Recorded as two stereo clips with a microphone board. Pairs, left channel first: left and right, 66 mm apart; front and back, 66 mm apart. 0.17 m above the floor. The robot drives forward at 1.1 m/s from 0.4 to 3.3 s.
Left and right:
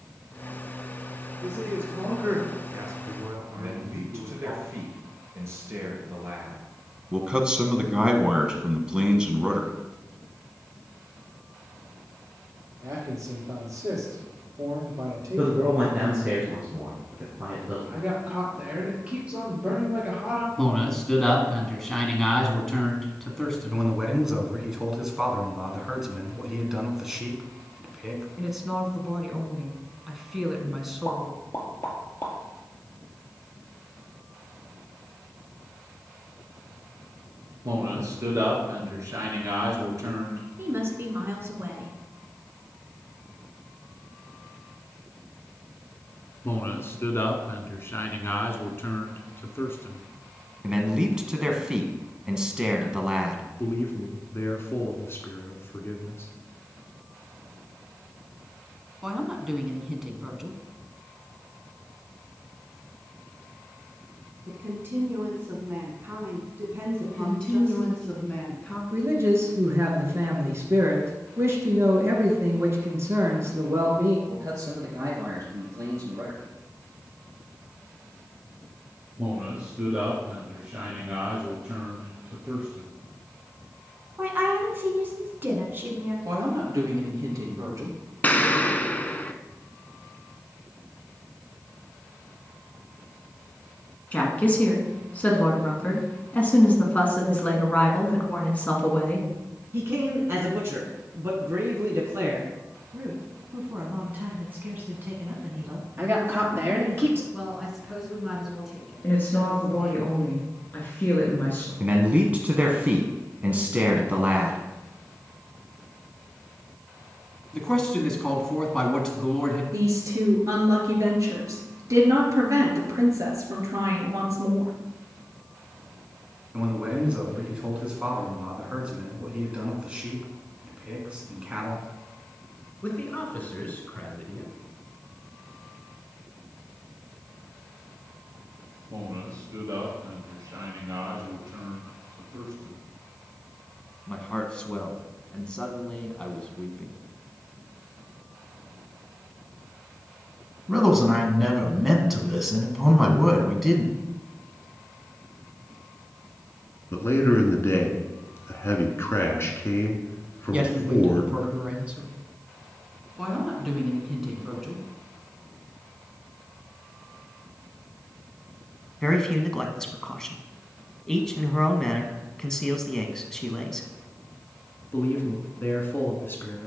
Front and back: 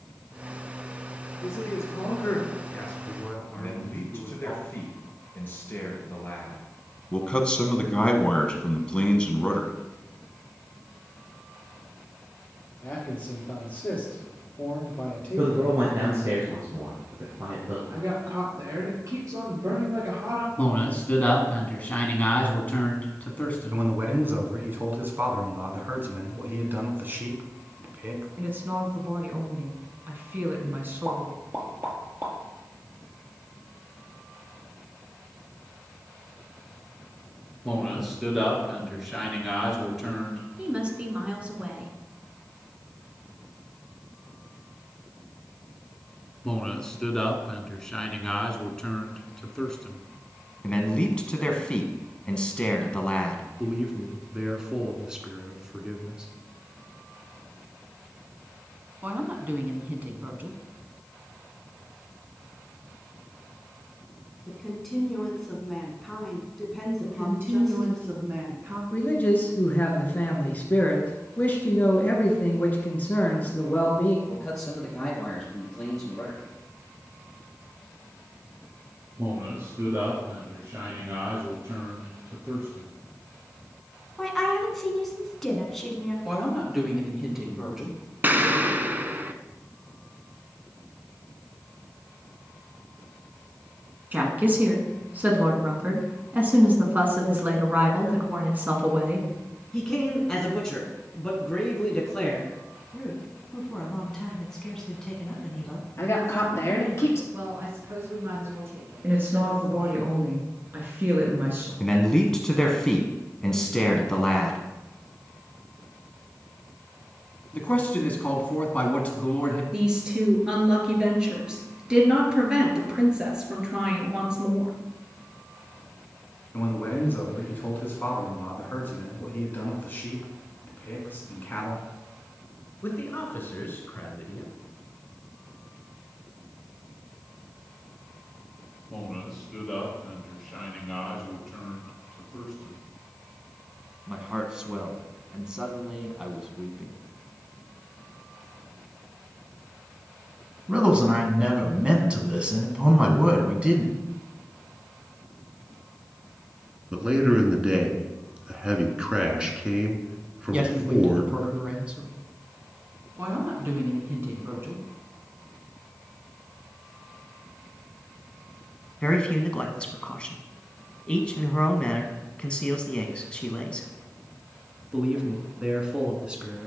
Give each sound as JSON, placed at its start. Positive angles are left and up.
{"t": 1.4, "sound": "a man speaking", "azimuth_deg": -35, "distance_m": 3.0}
{"t": 3.5, "sound": "a man speaking", "azimuth_deg": -55, "distance_m": 3.0}
{"t": 7.1, "sound": "a man speaking", "azimuth_deg": -40, "distance_m": 1.0}
{"t": 12.8, "sound": "a man speaking", "azimuth_deg": -65, "distance_m": 3.5}
{"t": 15.4, "sound": "a man speaking", "azimuth_deg": -155, "distance_m": 2.5}
{"t": 17.9, "sound": "a woman speaking", "azimuth_deg": -160, "distance_m": 4.0}
{"t": 20.6, "sound": "a man speaking", "azimuth_deg": 15, "distance_m": 1.5}
{"t": 23.7, "sound": "a man speaking", "azimuth_deg": -170, "distance_m": 1.5}
{"t": 28.4, "sound": "a woman speaking", "azimuth_deg": -175, "distance_m": 1.7}
{"t": 31.1, "sound": "a pop", "azimuth_deg": 135, "distance_m": 2.0}
{"t": 37.6, "sound": "a man speaking", "azimuth_deg": -95, "distance_m": 3.5}
{"t": 40.6, "sound": "a woman speaking", "azimuth_deg": -120, "distance_m": 1.7}
{"t": 46.4, "sound": "a man speaking", "azimuth_deg": 75, "distance_m": 1.3}
{"t": 50.6, "sound": "a man speaking", "azimuth_deg": -35, "distance_m": 1.1}
{"t": 53.6, "sound": "a man speaking", "azimuth_deg": 105, "distance_m": 1.5}
{"t": 59.0, "sound": "a woman speaking", "azimuth_deg": -170, "distance_m": 1.2}
{"t": 64.5, "sound": "a woman speaking", "azimuth_deg": -85, "distance_m": 1.8}
{"t": 67.0, "sound": "a woman speaking", "azimuth_deg": 155, "distance_m": 1.7}
{"t": 68.9, "sound": "a man speaking", "azimuth_deg": -60, "distance_m": 2.0}
{"t": 74.3, "sound": "a man speaking", "azimuth_deg": -85, "distance_m": 4.0}
{"t": 79.2, "sound": "a man speaking", "azimuth_deg": -155, "distance_m": 2.0}
{"t": 84.2, "sound": "a woman speaking", "azimuth_deg": -85, "distance_m": 1.9}
{"t": 86.2, "sound": "a woman speaking", "azimuth_deg": -100, "distance_m": 4.0}
{"t": 88.2, "sound": "an explosion", "azimuth_deg": 140, "distance_m": 0.6}
{"t": 94.1, "sound": "a woman speaking", "azimuth_deg": 140, "distance_m": 1.9}
{"t": 99.7, "sound": "a man speaking", "azimuth_deg": -80, "distance_m": 1.6}
{"t": 102.9, "sound": "a woman speaking", "azimuth_deg": -75, "distance_m": 1.5}
{"t": 106.0, "sound": "a woman speaking", "azimuth_deg": -45, "distance_m": 3.0}
{"t": 107.3, "sound": "a woman speaking", "azimuth_deg": -170, "distance_m": 2.0}
{"t": 109.0, "sound": "a woman speaking", "azimuth_deg": 135, "distance_m": 2.0}
{"t": 111.8, "sound": "a man speaking", "azimuth_deg": -70, "distance_m": 1.1}
{"t": 117.5, "sound": "a man speaking", "azimuth_deg": 25, "distance_m": 1.4}
{"t": 119.7, "sound": "a woman speaking", "azimuth_deg": -105, "distance_m": 2.5}
{"t": 126.5, "sound": "a man speaking", "azimuth_deg": -30, "distance_m": 1.9}
{"t": 132.8, "sound": "a man speaking", "azimuth_deg": 35, "distance_m": 1.5}
{"t": 138.9, "sound": "a man speaking", "azimuth_deg": -95, "distance_m": 3.5}
{"t": 144.1, "sound": "a man speaking", "azimuth_deg": 130, "distance_m": 1.1}
{"t": 150.7, "sound": "a man speaking", "azimuth_deg": -170, "distance_m": 1.5}
{"t": 156.9, "sound": "a man speaking", "azimuth_deg": 110, "distance_m": 1.4}
{"t": 160.5, "sound": "a man speaking", "azimuth_deg": -135, "distance_m": 1.4}
{"t": 163.2, "sound": "a woman speaking", "azimuth_deg": -175, "distance_m": 1.8}
{"t": 169.0, "sound": "a man speaking", "azimuth_deg": 25, "distance_m": 1.0}
{"t": 174.9, "sound": "a man speaking", "azimuth_deg": 115, "distance_m": 1.5}